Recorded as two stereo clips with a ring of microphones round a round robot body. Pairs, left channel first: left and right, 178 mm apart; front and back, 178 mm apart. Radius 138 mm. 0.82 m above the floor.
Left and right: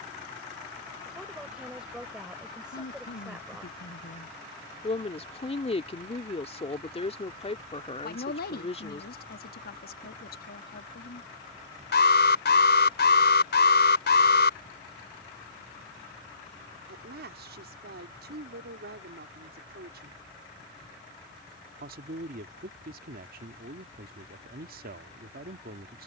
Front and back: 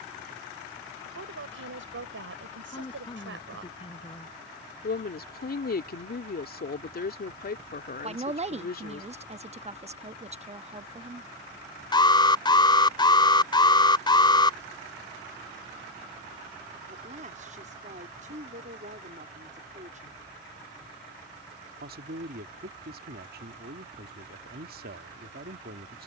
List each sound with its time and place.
1.1 s a woman speaking: 175° right
2.7 s a woman speaking: 65° left
4.8 s a woman speaking: 35° left
8.0 s a woman speaking: 125° left
11.9 s an alarm: 65° left
16.9 s a woman speaking: 125° right
21.8 s a man speaking: 135° right